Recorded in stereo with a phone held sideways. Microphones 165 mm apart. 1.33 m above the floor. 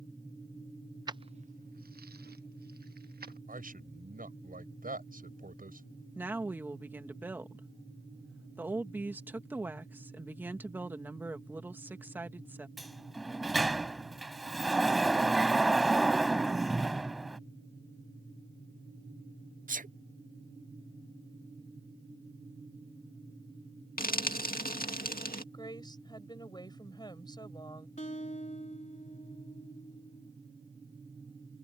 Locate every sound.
1.1 s keys jangling: 25° right (ahead or behind); by 3.4 s 65° right (ahead or behind)
3.5 s a man speaking: 60° right (ahead or behind)
6.2 s a woman speaking: 10° right (ahead or behind)
12.8 s a sliding door: centre (ahead or behind)
19.7 s a sneeze: 55° right (ahead or behind)
24.0 s frying: 65° left (ahead or behind)
25.5 s a woman speaking: 25° left (ahead or behind)
28.0 s a guitar: 45° left (ahead or behind)